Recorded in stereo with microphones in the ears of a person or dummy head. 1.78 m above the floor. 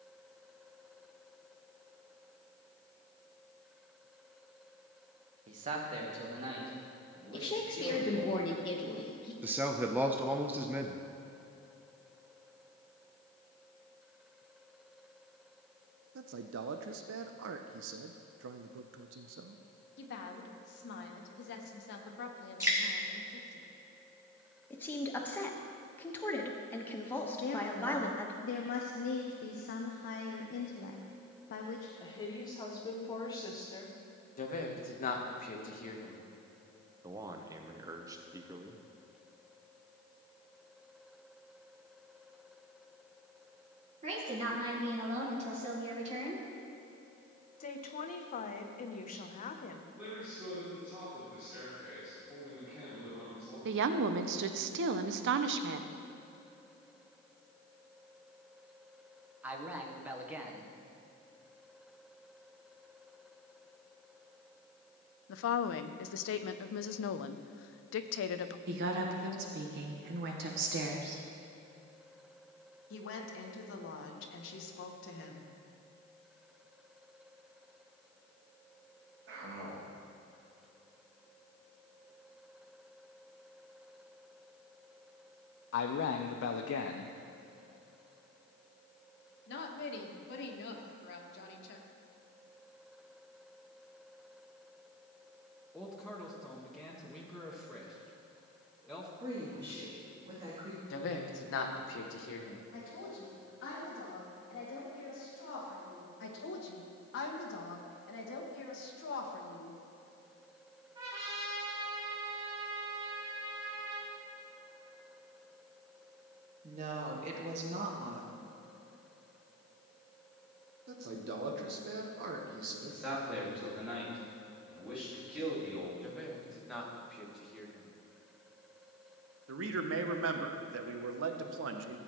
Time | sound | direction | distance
5.5 | a man speaking | 40° right (ahead or behind) | 0.8 m
7.3 | a woman speaking | 25° left (ahead or behind) | 0.9 m
9.4 | a man speaking | 10° right (ahead or behind) | 0.6 m
16.1 | a man speaking | 75° right (ahead or behind) | 0.5 m
20.0 | a woman speaking | 60° left (ahead or behind) | 1.2 m
22.6 | dripping | 20° right (ahead or behind) | 1.4 m
24.7 | a woman speaking | 10° left (ahead or behind) | 1.2 m
27.3 | a woman speaking | 55° left (ahead or behind) | 0.7 m
32.0 | a woman speaking | 20° left (ahead or behind) | 1.0 m
34.4 | a man speaking | 45° left (ahead or behind) | 1.2 m
37.0 | a man speaking | 20° right (ahead or behind) | 0.8 m
44.0 | a woman speaking | 40° right (ahead or behind) | 1.7 m
47.6 | a woman speaking | 40° left (ahead or behind) | 0.8 m
50.0 | a man speaking | 10° right (ahead or behind) | 3.5 m
53.6 | a woman speaking | 65° right (ahead or behind) | 0.6 m
59.4 | a man speaking | 10° right (ahead or behind) | 1.0 m
65.3 | a woman speaking | 70° left (ahead or behind) | 0.5 m
68.7 | a woman speaking | 60° right (ahead or behind) | 1.3 m
72.9 | a woman speaking | 70° left (ahead or behind) | 1.3 m
79.3 | a man speaking | 80° right | 2.5 m
85.7 | a man speaking | 70° left (ahead or behind) | 0.6 m
89.5 | a woman speaking | 60° left (ahead or behind) | 1.3 m
95.7 | a man speaking | 5° right (ahead or behind) | 1.2 m
99.2 | a woman speaking | 30° right (ahead or behind) | 3 m
100.9 | a man speaking | 70° left (ahead or behind) | 1.2 m
102.7 | a woman speaking | 70° left (ahead or behind) | 2 m
106.2 | a woman speaking | 65° left (ahead or behind) | 1.6 m
111.0 | a trumpet | 25° right (ahead or behind) | 3.5 m
116.6 | a woman speaking | 40° right (ahead or behind) | 1.6 m
120.9 | a man speaking | 65° right (ahead or behind) | 1.1 m
122.8 | a man speaking | 5° right (ahead or behind) | 3 m
126.0 | a man speaking | 5° right (ahead or behind) | 1.6 m
129.5 | a man speaking | 80° right | 0.8 m